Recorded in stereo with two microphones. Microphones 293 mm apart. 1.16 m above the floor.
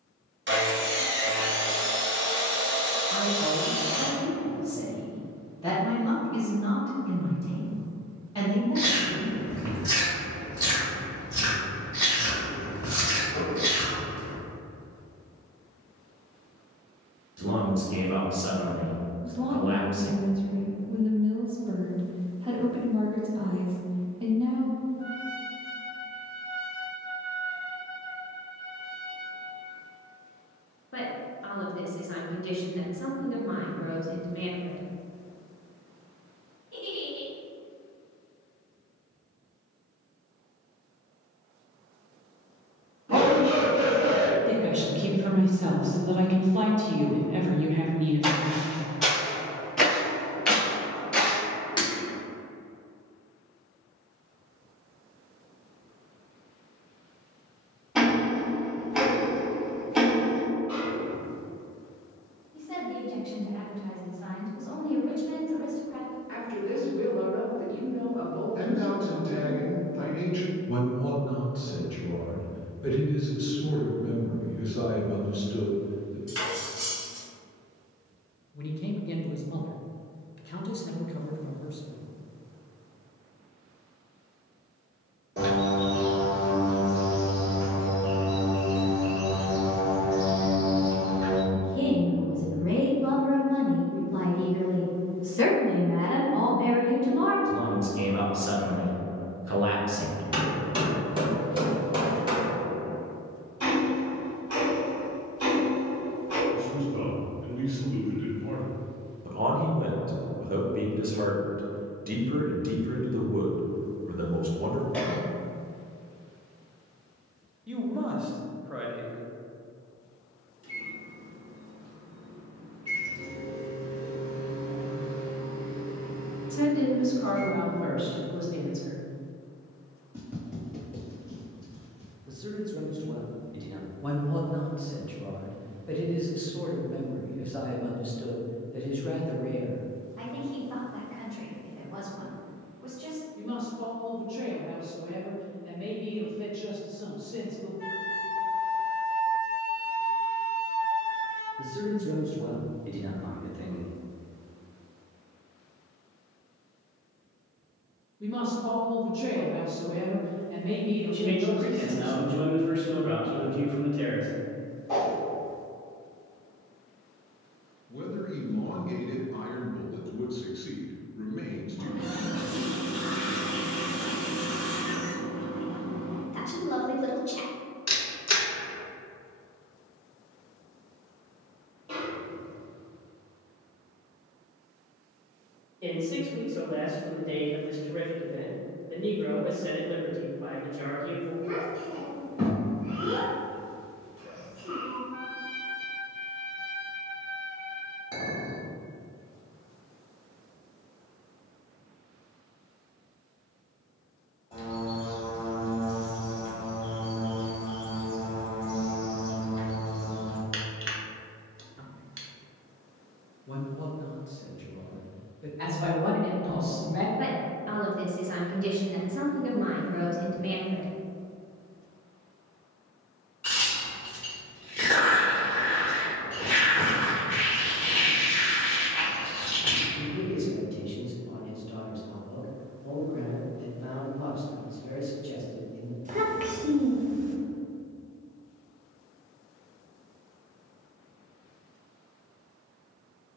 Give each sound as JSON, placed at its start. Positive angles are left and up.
{"t": 0.5, "sound": "sawing", "side_deg": -40, "distance_m": 0.7}
{"t": 3.1, "sound": "a woman speaking", "side_deg": 15, "distance_m": 1.3}
{"t": 8.8, "sound": "chewing", "side_deg": -10, "distance_m": 1.9}
{"t": 13.3, "sound": "dishes clattering", "side_deg": -55, "distance_m": 1.8}
{"t": 17.4, "sound": "a man speaking", "side_deg": -60, "distance_m": 0.9}
{"t": 19.2, "sound": "a woman speaking", "side_deg": -20, "distance_m": 0.8}
{"t": 25.0, "sound": "a trumpet", "side_deg": 20, "distance_m": 0.7}
{"t": 30.9, "sound": "a woman speaking", "side_deg": 45, "distance_m": 0.8}
{"t": 36.7, "sound": "a giggle", "side_deg": -45, "distance_m": 1.7}
{"t": 43.1, "sound": "a shout", "side_deg": -60, "distance_m": 1.5}
{"t": 44.5, "sound": "a woman speaking", "side_deg": -25, "distance_m": 0.7}
{"t": 48.2, "sound": "footsteps", "side_deg": 0, "distance_m": 1.9}
{"t": 51.8, "sound": "breaking glass", "side_deg": 15, "distance_m": 0.7}
{"t": 58.0, "sound": "ticking", "side_deg": 0, "distance_m": 0.6}
{"t": 60.7, "sound": "a snare drum", "side_deg": -5, "distance_m": 2.0}
{"t": 62.5, "sound": "a woman speaking", "side_deg": -5, "distance_m": 1.9}
{"t": 66.3, "sound": "a woman speaking", "side_deg": -45, "distance_m": 1.5}
{"t": 68.5, "sound": "a man speaking", "side_deg": -60, "distance_m": 1.3}
{"t": 70.7, "sound": "a man speaking", "side_deg": 50, "distance_m": 1.1}
{"t": 76.3, "sound": "cutlery clinking", "side_deg": -55, "distance_m": 1.8}
{"t": 78.5, "sound": "a man speaking", "side_deg": 35, "distance_m": 0.5}
{"t": 85.4, "sound": "a bird", "side_deg": -35, "distance_m": 1.5}
{"t": 91.5, "sound": "a woman speaking", "side_deg": 40, "distance_m": 1.1}
{"t": 97.5, "sound": "a man speaking", "side_deg": -65, "distance_m": 0.8}
{"t": 100.3, "sound": "hammering", "side_deg": -15, "distance_m": 1.0}
{"t": 103.6, "sound": "ticking", "side_deg": -55, "distance_m": 1.8}
{"t": 106.5, "sound": "a man speaking", "side_deg": -45, "distance_m": 1.5}
{"t": 109.2, "sound": "a man speaking", "side_deg": -30, "distance_m": 0.7}
{"t": 114.9, "sound": "a cough", "side_deg": 5, "distance_m": 0.8}
{"t": 117.7, "sound": "a man speaking", "side_deg": -5, "distance_m": 0.6}
{"t": 120.6, "sound": "a microwave", "side_deg": -55, "distance_m": 1.1}
{"t": 126.5, "sound": "a woman speaking", "side_deg": 65, "distance_m": 1.0}
{"t": 130.1, "sound": "footsteps", "side_deg": -10, "distance_m": 1.2}
{"t": 132.3, "sound": "a man speaking", "side_deg": -15, "distance_m": 0.5}
{"t": 134.0, "sound": "a man speaking", "side_deg": 5, "distance_m": 0.8}
{"t": 140.2, "sound": "a woman speaking", "side_deg": 0, "distance_m": 1.3}
{"t": 143.3, "sound": "a woman speaking", "side_deg": -55, "distance_m": 1.0}
{"t": 147.8, "sound": "a flute", "side_deg": -30, "distance_m": 2.0}
{"t": 151.6, "sound": "a man speaking", "side_deg": -25, "distance_m": 0.6}
{"t": 158.2, "sound": "a woman speaking", "side_deg": 10, "distance_m": 1.6}
{"t": 161.1, "sound": "a man speaking", "side_deg": -65, "distance_m": 1.5}
{"t": 164.9, "sound": "a whoosh", "side_deg": 0, "distance_m": 2.0}
{"t": 167.9, "sound": "a man speaking", "side_deg": 35, "distance_m": 0.5}
{"t": 171.8, "sound": "a running tap", "side_deg": 0, "distance_m": 1.6}
{"t": 176.3, "sound": "a woman speaking", "side_deg": 25, "distance_m": 0.5}
{"t": 177.9, "sound": "a camera shutter", "side_deg": 60, "distance_m": 0.7}
{"t": 181.9, "sound": "a snare drum", "side_deg": -20, "distance_m": 1.6}
{"t": 185.8, "sound": "a man speaking", "side_deg": -10, "distance_m": 1.8}
{"t": 191.4, "sound": "a child speaking", "side_deg": -35, "distance_m": 1.6}
{"t": 195.1, "sound": "a trumpet", "side_deg": -65, "distance_m": 1.1}
{"t": 198.1, "sound": "a clink", "side_deg": -50, "distance_m": 1.5}
{"t": 204.5, "sound": "a bird", "side_deg": 20, "distance_m": 1.2}
{"t": 210.5, "sound": "crushing", "side_deg": -45, "distance_m": 0.6}
{"t": 213.5, "sound": "a man speaking", "side_deg": 40, "distance_m": 0.7}
{"t": 215.6, "sound": "a man speaking", "side_deg": -35, "distance_m": 1.2}
{"t": 217.2, "sound": "a woman speaking", "side_deg": -30, "distance_m": 0.9}
{"t": 223.4, "sound": "a crack", "side_deg": 5, "distance_m": 1.3}
{"t": 229.9, "sound": "a man speaking", "side_deg": 65, "distance_m": 1.0}
{"t": 236.1, "sound": "a child speaking", "side_deg": -25, "distance_m": 0.6}